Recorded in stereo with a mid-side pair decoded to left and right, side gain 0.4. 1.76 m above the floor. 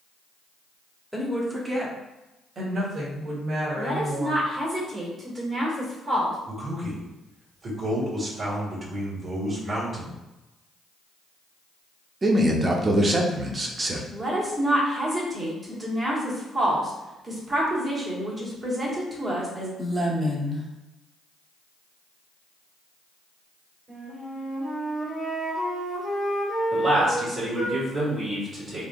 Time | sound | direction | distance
1.1 | a woman speaking | straight ahead | 0.9 m
3.8 | a woman speaking | 40° right | 1.9 m
6.5 | a man speaking | 55° right | 1.9 m
12.2 | a man speaking | 35° right | 0.8 m
14.1 | a woman speaking | 35° right | 1.5 m
19.8 | a woman speaking | 25° right | 1.0 m
23.9 | a flute | 30° right | 1.7 m
26.7 | a man speaking | 55° right | 1.8 m